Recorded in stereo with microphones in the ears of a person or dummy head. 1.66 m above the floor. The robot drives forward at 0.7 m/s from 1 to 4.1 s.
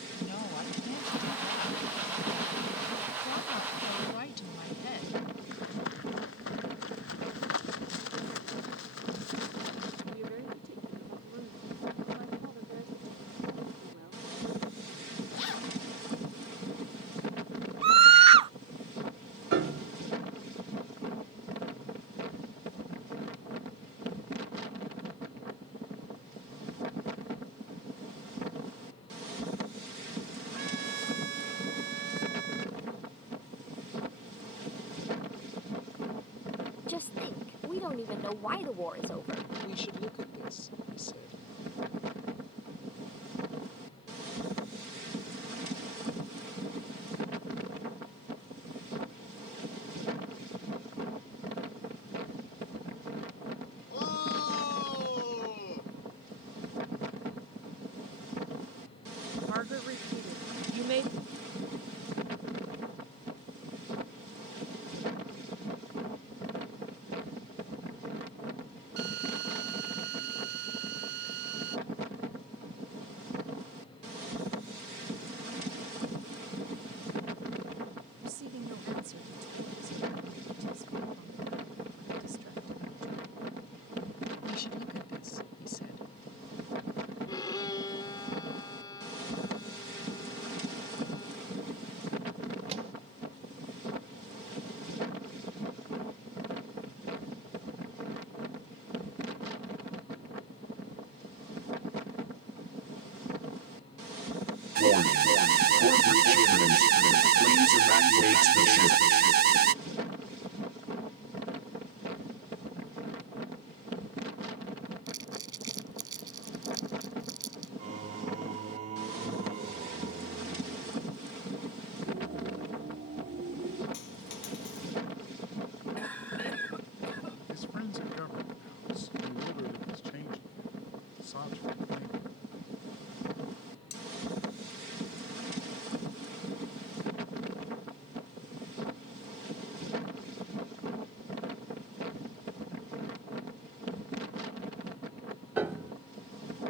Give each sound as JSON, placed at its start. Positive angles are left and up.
{"t": 0.2, "sound": "a woman speaking", "side_deg": 50}
{"t": 5.5, "sound": "running footsteps", "side_deg": 75}
{"t": 10.1, "sound": "a woman speaking", "side_deg": -85}
{"t": 15.3, "sound": "a zipper", "side_deg": 75}
{"t": 17.8, "sound": "a scream", "side_deg": -30}
{"t": 19.5, "sound": "a piano", "side_deg": -60}
{"t": 30.6, "sound": "a trumpet", "side_deg": -55}
{"t": 36.8, "sound": "a woman speaking", "side_deg": 10}
{"t": 39.6, "sound": "a woman speaking", "side_deg": 35}
{"t": 53.9, "sound": "a shout", "side_deg": 60}
{"t": 59.5, "sound": "a woman speaking", "side_deg": -85}
{"t": 69.0, "sound": "a drill", "side_deg": -75}
{"t": 78.2, "sound": "a woman speaking", "side_deg": -75}
{"t": 84.4, "sound": "a woman speaking", "side_deg": 55}
{"t": 87.3, "sound": "a violin", "side_deg": 20}
{"t": 92.7, "sound": "a microwave", "side_deg": -40}
{"t": 104.8, "sound": "an alarm", "side_deg": -50}
{"t": 115.1, "sound": "crumpling", "side_deg": -25}
{"t": 117.8, "sound": "singing", "side_deg": -40}
{"t": 123.9, "sound": "a dropped coin", "side_deg": 70}
{"t": 126.0, "sound": "a cough", "side_deg": 10}
{"t": 127.5, "sound": "a man speaking", "side_deg": 80}
{"t": 133.9, "sound": "cutlery clinking", "side_deg": 55}
{"t": 145.6, "sound": "a piano", "side_deg": -15}